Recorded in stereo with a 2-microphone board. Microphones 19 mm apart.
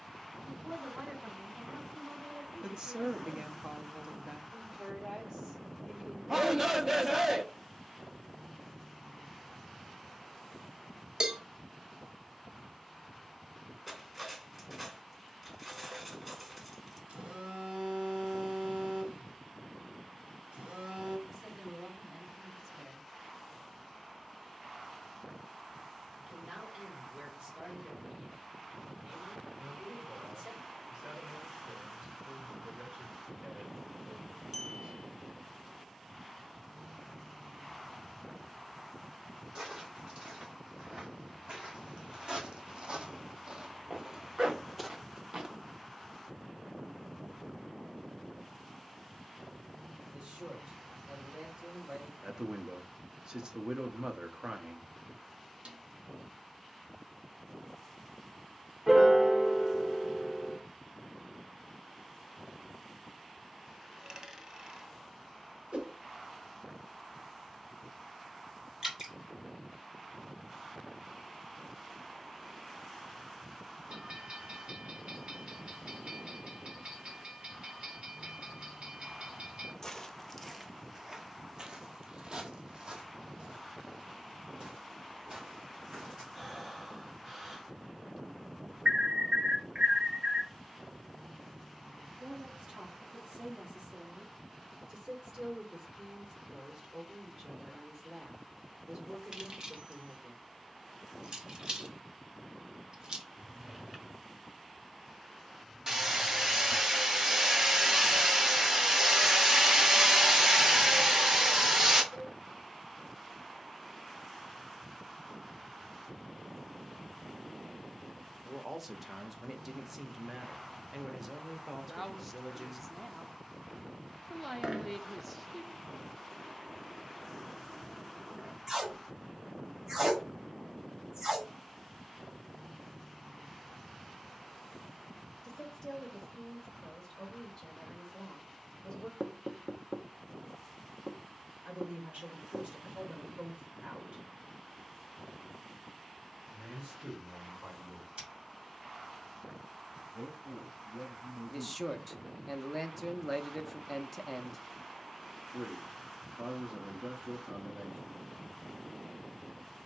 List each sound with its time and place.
0.5 s a woman speaking: 60° right (ahead or behind), 2 m
2.6 s a woman speaking: 45° right (ahead or behind), 0.8 m
4.5 s a woman speaking: 50° right (ahead or behind), 1.9 m
6.3 s a shout: 25° right (ahead or behind), 0.5 m
11.2 s a cowbell: 35° right (ahead or behind), 0.6 m
13.9 s cutlery clinking: 10° right (ahead or behind), 1.3 m
17.1 s a phone buzzing: 70° right (ahead or behind), 1.8 m
21.3 s a woman speaking: 25° right (ahead or behind), 2 m
26.2 s a man speaking: 60° right (ahead or behind), 3.5 m
29.6 s a man speaking: 65° right (ahead or behind), 2.5 m
34.5 s a clink: 10° right (ahead or behind), 0.8 m
39.5 s footsteps: 55° right (ahead or behind), 3 m; by 44.9 s 5° left (ahead or behind), 0.8 m
43.9 s a zipper: 45° right (ahead or behind), 1.1 m
50.1 s a man speaking: 65° right (ahead or behind), 1.5 m
52.2 s a man speaking: 50° right (ahead or behind), 0.8 m
55.6 s a snare drum: 60° right (ahead or behind), 0.9 m
58.9 s a piano: 15° right (ahead or behind), 0.7 m
63.9 s a dropped coin: 35° right (ahead or behind), 1.0 m
65.7 s a whoosh: 85° right, 0.8 m
68.8 s dripping: 30° right (ahead or behind), 1.7 m
73.9 s a bell: 60° right (ahead or behind), 1.8 m
79.8 s footsteps: 30° left (ahead or behind), 0.8 m; by 86.2 s 60° right (ahead or behind), 3 m
86.3 s breathing: 20° right (ahead or behind), 1.0 m
88.8 s an alarm: 75° right (ahead or behind), 1.2 m
92.2 s a woman speaking: 60° right (ahead or behind), 1.3 m
94.9 s a woman speaking: 60° right (ahead or behind), 2.5 m
99.3 s keys jangling: 40° right (ahead or behind), 0.9 m
103.4 s a drawer: 25° right (ahead or behind), 1.3 m
105.9 s hammering: 35° right (ahead or behind), 2.5 m
112.1 s a cowbell: 60° right (ahead or behind), 2 m
118.5 s a man speaking: 15° right (ahead or behind), 0.8 m
121.9 s a woman speaking: 10° right (ahead or behind), 0.6 m
124.6 s a dropped coin: 40° right (ahead or behind), 1.0 m
128.7 s tape being pulled: 25° right (ahead or behind), 1.0 m
135.4 s a woman speaking: 20° left (ahead or behind), 1.1 m
139.2 s knocking: 15° right (ahead or behind), 0.5 m
141.7 s a woman speaking: 70° right (ahead or behind), 1.9 m
146.5 s a man speaking: 65° right (ahead or behind), 3 m
148.2 s scissors: 65° right (ahead or behind), 2.5 m
150.1 s a man speaking: 55° right (ahead or behind), 3 m
151.5 s a man speaking: centre (ahead or behind), 0.6 m
155.5 s a man speaking: 55° right (ahead or behind), 1.0 m